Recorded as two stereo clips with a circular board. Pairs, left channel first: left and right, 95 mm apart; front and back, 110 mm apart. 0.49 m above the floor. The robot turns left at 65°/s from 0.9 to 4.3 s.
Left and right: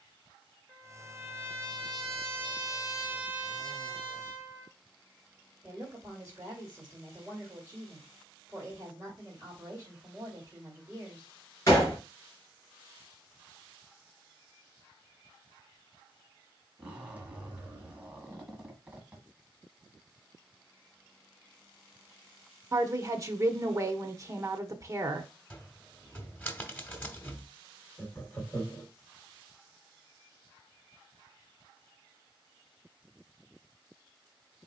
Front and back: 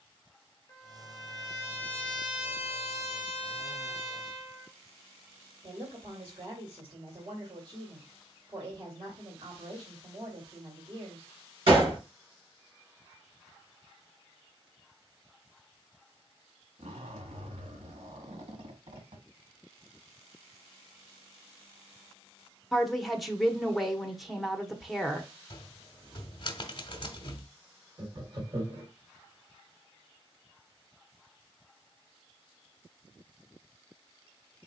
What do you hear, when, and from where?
0.7 s a trumpet: 10° right, 1.6 m; by 4.7 s 125° left, 1.6 m
5.6 s a woman speaking: 155° right, 1.8 m
11.7 s a gunshot: 150° left, 2.5 m
16.8 s a zipper: 165° right, 1.3 m
22.7 s a woman speaking: 90° right, 0.8 m
25.5 s a cupboard door: 25° left, 0.9 m
28.0 s laughter: 155° left, 1.5 m